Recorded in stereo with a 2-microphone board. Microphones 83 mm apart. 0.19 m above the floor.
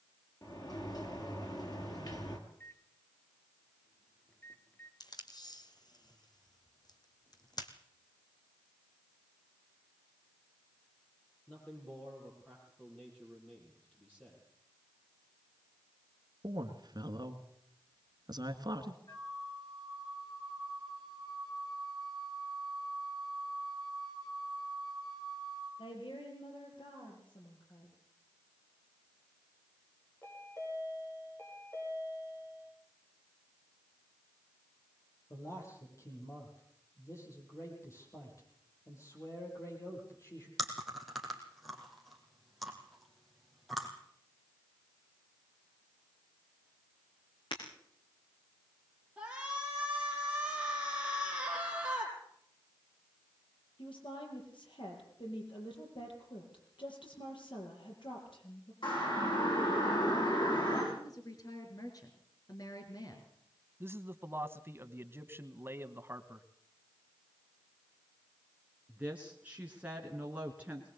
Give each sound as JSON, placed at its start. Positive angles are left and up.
{"t": 0.4, "sound": "a sliding door", "side_deg": 50, "distance_m": 3.0}
{"t": 2.5, "sound": "a microwave", "side_deg": 20, "distance_m": 2.0}
{"t": 5.0, "sound": "tape being pulled", "side_deg": 55, "distance_m": 1.7}
{"t": 11.5, "sound": "a man speaking", "side_deg": 15, "distance_m": 6.0}
{"t": 16.4, "sound": "a woman speaking", "side_deg": -55, "distance_m": 1.9}
{"t": 19.1, "sound": "a flute", "side_deg": 50, "distance_m": 3.5}
{"t": 25.8, "sound": "a woman speaking", "side_deg": 75, "distance_m": 5.5}
{"t": 30.2, "sound": "a chime", "side_deg": 30, "distance_m": 5.0}
{"t": 35.3, "sound": "a man speaking", "side_deg": 35, "distance_m": 7.5}
{"t": 40.6, "sound": "chewing", "side_deg": 0, "distance_m": 3.5}
{"t": 47.5, "sound": "breaking glass", "side_deg": 80, "distance_m": 5.0}
{"t": 49.2, "sound": "a shout", "side_deg": -5, "distance_m": 5.0}
{"t": 53.8, "sound": "a woman speaking", "side_deg": 75, "distance_m": 6.0}
{"t": 58.8, "sound": "a siren", "side_deg": 75, "distance_m": 9.5}
{"t": 60.9, "sound": "a woman speaking", "side_deg": 45, "distance_m": 3.0}
{"t": 63.8, "sound": "a man speaking", "side_deg": -30, "distance_m": 1.1}
{"t": 68.9, "sound": "a woman speaking", "side_deg": -20, "distance_m": 2.0}